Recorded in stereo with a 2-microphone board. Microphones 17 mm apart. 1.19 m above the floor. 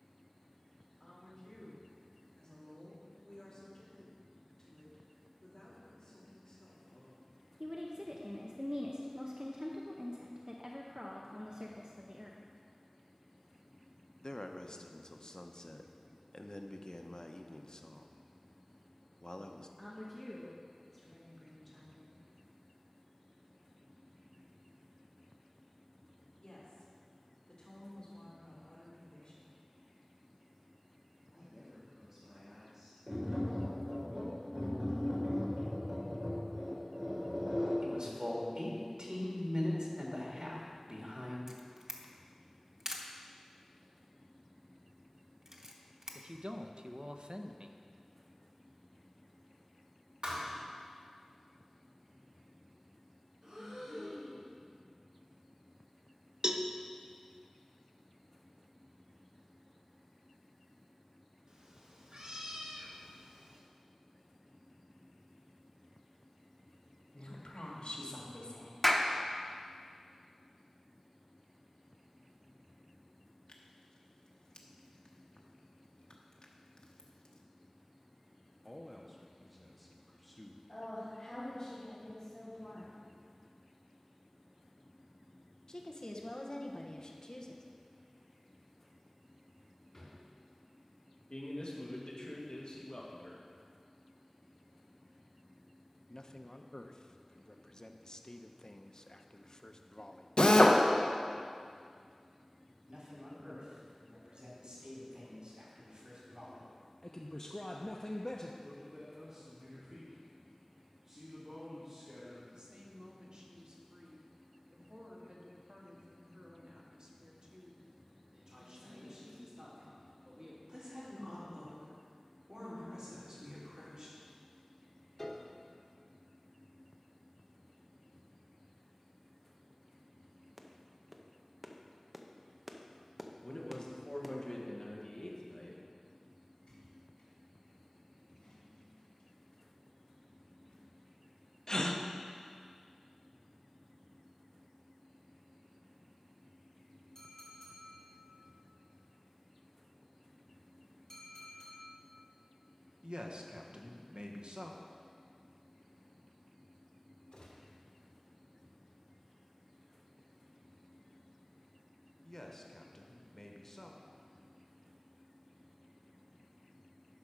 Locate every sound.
1.0 s a woman speaking: 15° left (ahead or behind), 3 m
2.4 s a woman speaking: 30° left (ahead or behind), 3 m
7.6 s a woman speaking: 65° right (ahead or behind), 0.6 m
14.2 s a man speaking: 55° left (ahead or behind), 0.7 m
19.8 s a woman speaking: 5° right (ahead or behind), 1.2 m
26.4 s a woman speaking: 50° left (ahead or behind), 3.5 m
31.3 s a man speaking: 40° right (ahead or behind), 2.5 m
33.1 s tapping: 75° right (ahead or behind), 3 m
37.8 s a man speaking: 55° right (ahead or behind), 2 m
41.5 s a camera shutter: 35° right (ahead or behind), 0.8 m
46.1 s a man speaking: 60° right (ahead or behind), 0.6 m
50.2 s a thud: 65° right (ahead or behind), 2 m
53.4 s breathing: 50° right (ahead or behind), 3 m
56.4 s a cowbell: 50° right (ahead or behind), 0.5 m
61.5 s a cat meowing: 55° right (ahead or behind), 1.9 m
67.1 s a woman speaking: 85° left, 1.8 m
68.8 s a clap: 20° left (ahead or behind), 0.7 m
73.5 s tearing paper: 65° left (ahead or behind), 1.0 m
78.7 s a man speaking: 10° left (ahead or behind), 0.7 m
80.7 s a woman speaking: 25° left (ahead or behind), 3.5 m
85.7 s a woman speaking: 35° left (ahead or behind), 1.0 m
89.9 s a drawer: 5° left (ahead or behind), 3.5 m
91.3 s a man speaking: 50° left (ahead or behind), 1.7 m
96.1 s a man speaking: 55° left (ahead or behind), 0.6 m
100.4 s a drill: 70° left (ahead or behind), 0.8 m
102.9 s a man speaking: 55° right (ahead or behind), 3.5 m
107.0 s a man speaking: 45° left (ahead or behind), 0.6 m
108.6 s a man speaking: 40° right (ahead or behind), 2 m
112.5 s a woman speaking: 70° right (ahead or behind), 1.5 m
118.3 s a man speaking: 55° right (ahead or behind), 2 m
120.7 s a woman speaking: 60° right (ahead or behind), 3.5 m
125.2 s a piano: 10° left (ahead or behind), 1.0 m
130.6 s a clap: 25° right (ahead or behind), 0.6 m
133.4 s a man speaking: 35° left (ahead or behind), 1.5 m
136.7 s a squeak: 60° left (ahead or behind), 3 m
141.7 s a gasp: 25° left (ahead or behind), 0.6 m
147.2 s a clink: 15° left (ahead or behind), 2.5 m
153.0 s a man speaking: 65° right (ahead or behind), 1.0 m
157.3 s a gunshot: 65° left (ahead or behind), 1.8 m
162.2 s a man speaking: 30° left (ahead or behind), 1.0 m